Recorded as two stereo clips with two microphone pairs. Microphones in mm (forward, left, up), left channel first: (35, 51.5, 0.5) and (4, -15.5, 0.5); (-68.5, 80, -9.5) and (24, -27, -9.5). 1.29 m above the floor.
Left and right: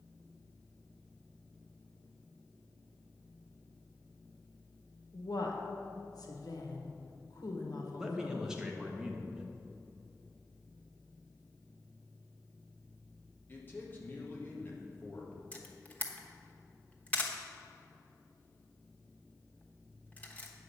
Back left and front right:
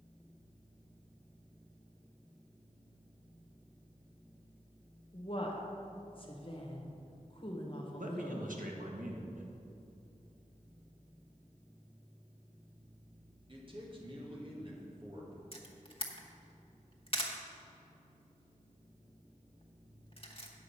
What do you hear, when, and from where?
5.1 s a woman speaking: 85° left, 1.5 m
8.0 s a man speaking: 35° right, 1.4 m
13.5 s a man speaking: 5° left, 1.9 m
15.5 s a camera shutter: 125° left, 1.1 m